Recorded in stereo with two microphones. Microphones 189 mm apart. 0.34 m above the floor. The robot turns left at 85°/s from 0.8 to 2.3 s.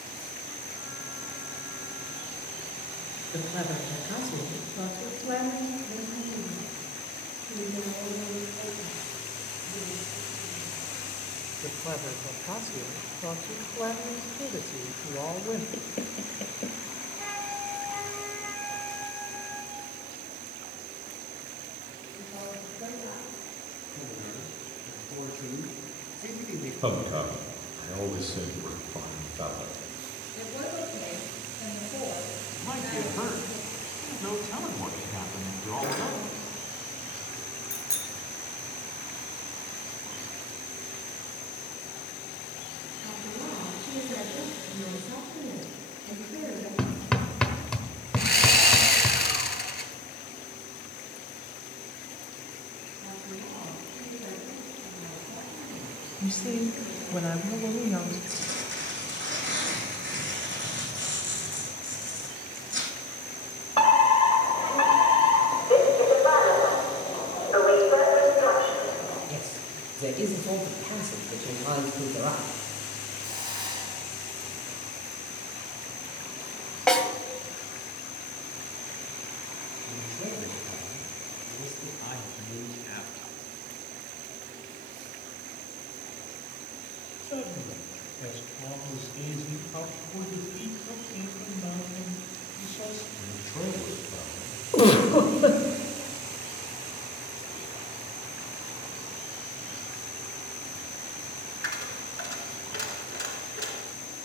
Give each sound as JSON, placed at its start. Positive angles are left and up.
{"t": 3.3, "sound": "a man speaking", "side_deg": 75, "distance_m": 3.5}
{"t": 5.8, "sound": "a woman speaking", "side_deg": -40, "distance_m": 7.0}
{"t": 11.6, "sound": "a man speaking", "side_deg": 15, "distance_m": 0.9}
{"t": 15.7, "sound": "knocking", "side_deg": 45, "distance_m": 0.8}
{"t": 17.2, "sound": "a flute", "side_deg": 5, "distance_m": 0.6}
{"t": 22.1, "sound": "a woman speaking", "side_deg": -25, "distance_m": 7.0}
{"t": 23.9, "sound": "a man speaking", "side_deg": -50, "distance_m": 2.5}
{"t": 26.8, "sound": "a man speaking", "side_deg": -30, "distance_m": 1.6}
{"t": 30.4, "sound": "a woman speaking", "side_deg": 60, "distance_m": 3.5}
{"t": 32.6, "sound": "a man speaking", "side_deg": 5, "distance_m": 2.0}
{"t": 35.8, "sound": "cutlery clinking", "side_deg": -55, "distance_m": 4.5}
{"t": 37.7, "sound": "a bicycle bell", "side_deg": 15, "distance_m": 2.5}
{"t": 43.0, "sound": "a woman speaking", "side_deg": -60, "distance_m": 5.0}
{"t": 46.8, "sound": "hammering", "side_deg": 5, "distance_m": 1.2}
{"t": 48.2, "sound": "sawing", "side_deg": 60, "distance_m": 1.2}
{"t": 53.0, "sound": "a woman speaking", "side_deg": -75, "distance_m": 5.5}
{"t": 56.2, "sound": "a woman speaking", "side_deg": 5, "distance_m": 1.5}
{"t": 58.3, "sound": "tearing paper", "side_deg": -80, "distance_m": 2.5}
{"t": 63.8, "sound": "a fire alarm", "side_deg": 30, "distance_m": 2.0}
{"t": 69.3, "sound": "a man speaking", "side_deg": -35, "distance_m": 1.6}
{"t": 73.2, "sound": "a hiss", "side_deg": -25, "distance_m": 2.5}
{"t": 76.9, "sound": "a snare drum", "side_deg": 5, "distance_m": 1.4}
{"t": 79.9, "sound": "a man speaking", "side_deg": -40, "distance_m": 2.5}
{"t": 82.0, "sound": "a man speaking", "side_deg": 60, "distance_m": 2.0}
{"t": 87.2, "sound": "a man speaking", "side_deg": 35, "distance_m": 1.9}
{"t": 93.2, "sound": "a man speaking", "side_deg": 15, "distance_m": 2.5}
{"t": 94.7, "sound": "a giggle", "side_deg": 30, "distance_m": 1.2}
{"t": 101.6, "sound": "a dropped coin", "side_deg": -75, "distance_m": 1.4}